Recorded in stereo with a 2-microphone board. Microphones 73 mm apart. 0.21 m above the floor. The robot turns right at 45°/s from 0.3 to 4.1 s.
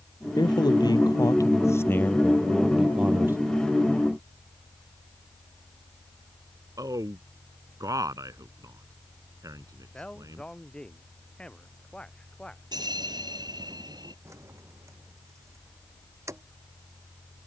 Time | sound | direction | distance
0.4 | a man speaking | 80° left | ?
6.8 | a man speaking | 55° right (ahead or behind) | ?
9.9 | a man speaking | 10° left (ahead or behind) | ?
12.7 | a bell | 75° right (ahead or behind) | ?
14.2 | keys jangling | 45° right (ahead or behind) | ?